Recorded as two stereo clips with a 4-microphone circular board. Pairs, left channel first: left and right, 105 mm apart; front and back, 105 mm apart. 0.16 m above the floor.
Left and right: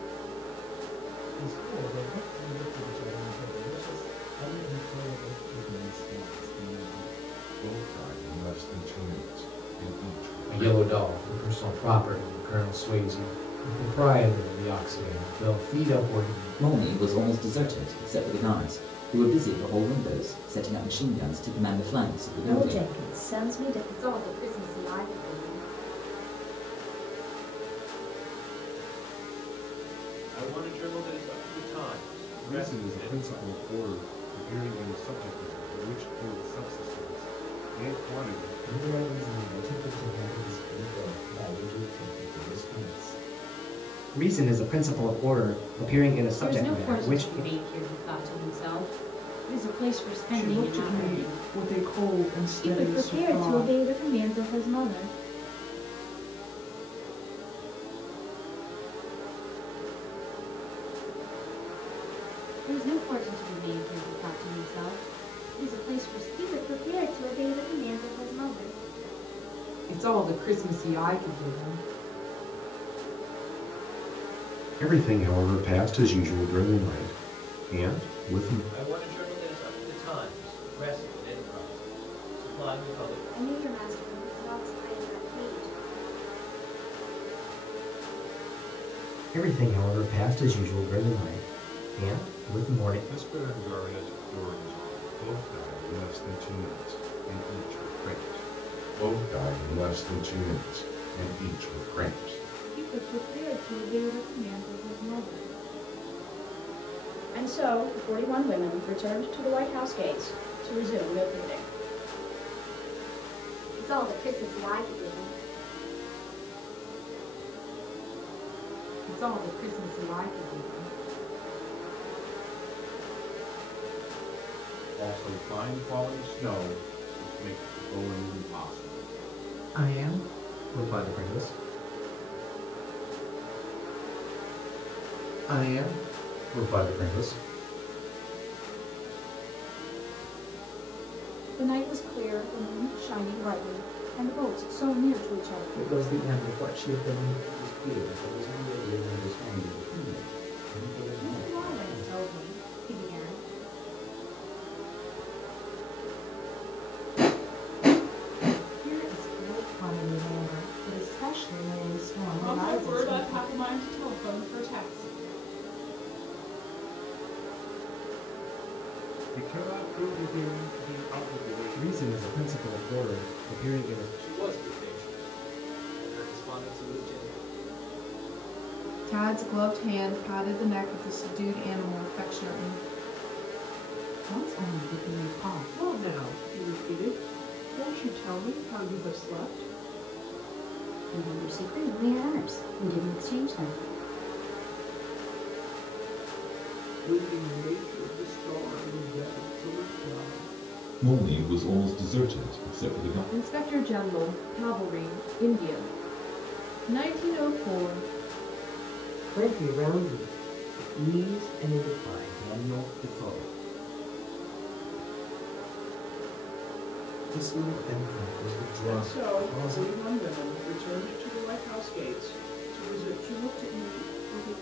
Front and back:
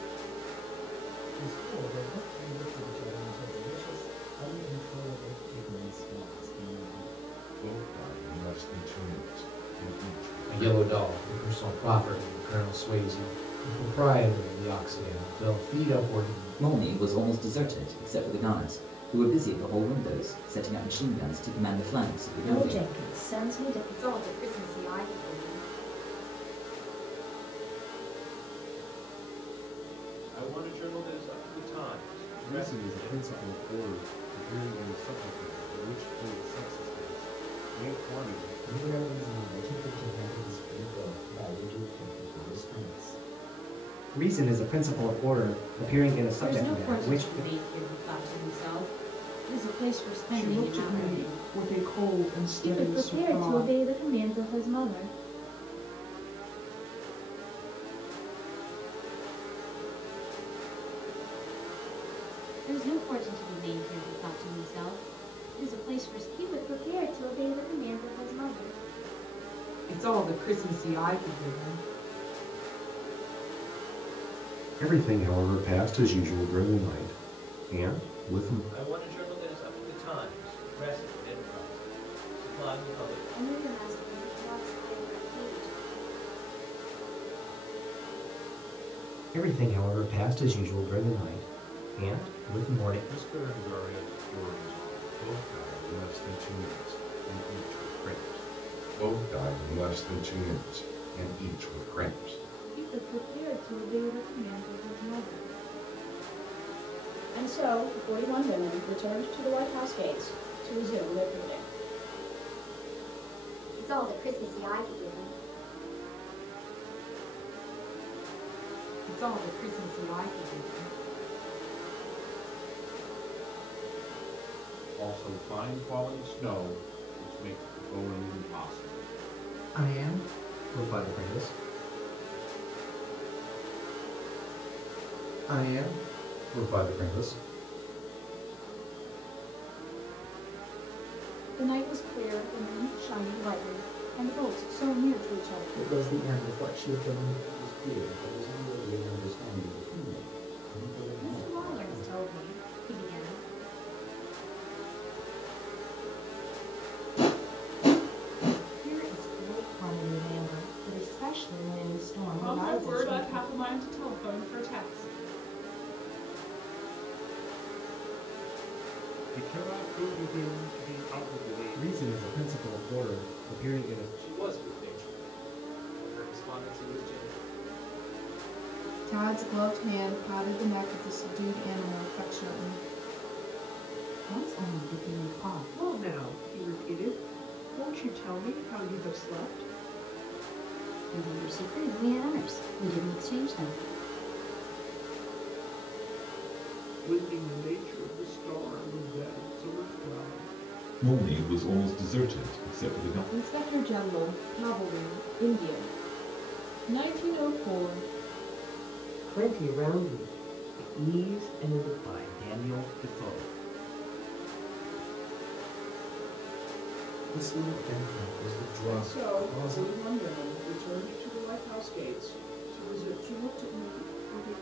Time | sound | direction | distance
1.4 | a man speaking | 100° right | 1.8 m
7.6 | a man speaking | 150° right | 2.5 m
10.5 | a man speaking | 135° right | 2.0 m
16.6 | a man speaking | 135° right | 1.8 m
22.5 | a woman speaking | 130° right | 1.2 m
23.9 | a woman speaking | 90° right | 1.7 m
30.3 | a man speaking | 170° right | 1.7 m
32.4 | a man speaking | 165° left | 1.2 m
38.6 | a man speaking | 150° right | 1.7 m
44.1 | a man speaking | straight behind | 1.3 m
46.4 | a woman speaking | 170° left | 1.5 m
50.3 | a woman speaking | 115° left | 1.3 m
52.6 | a woman speaking | straight behind | 1.4 m
62.6 | a woman speaking | 95° right | 1.1 m
66.4 | a woman speaking | 145° left | 1.3 m
69.9 | a woman speaking | 125° right | 1.5 m
74.8 | a man speaking | 175° left | 1.2 m
78.7 | a man speaking | 135° right | 1.9 m
83.3 | a woman speaking | 160° right | 2.0 m
89.3 | a man speaking | 105° left | 1.2 m
93.1 | a man speaking | 170° right | 1.2 m
95.2 | a man speaking | 140° left | 1.0 m
99.0 | a man speaking | 135° right | 2 m
102.8 | a woman speaking | 175° left | 1.4 m
107.3 | a woman speaking | 175° right | 2.0 m
113.8 | a woman speaking | 150° right | 2 m
119.1 | a woman speaking | 55° right | 1.1 m
125.0 | a man speaking | 115° right | 1.0 m
129.7 | a man speaking | 55° right | 1.1 m
135.5 | a man speaking | 170° left | 1.8 m
141.6 | a woman speaking | 135° right | 1.4 m
145.8 | a man speaking | straight behind | 1.4 m
147.5 | a man speaking | 175° right | 2 m
151.2 | a woman speaking | 100° right | 1.1 m
157.2 | a whoosh | 10° left | 0.5 m
158.8 | a woman speaking | 55° left | 1.1 m
162.4 | a woman speaking | 80° right | 1.8 m
169.3 | a man speaking | 110° right | 1.1 m
171.8 | a man speaking | 10° left | 1.5 m
174.2 | a man speaking | 150° right | 2.0 m
179.1 | a woman speaking | 165° left | 1.3 m
184.3 | a woman speaking | 140° right | 1.2 m
185.7 | a woman speaking | 95° right | 1.5 m
191.1 | a woman speaking | 100° right | 1.1 m
197.1 | a man speaking | 95° right | 1.5 m
201.0 | a man speaking | 85° right | 1.6 m
203.3 | a woman speaking | 160° left | 2 m
209.3 | a woman speaking | 140° right | 1.0 m
212.0 | a man speaking | 75° right | 1.4 m
217.3 | a man speaking | 150° right | 1.9 m
218.9 | a woman speaking | 170° left | 1.7 m
223.2 | a woman speaking | 145° left | 1.6 m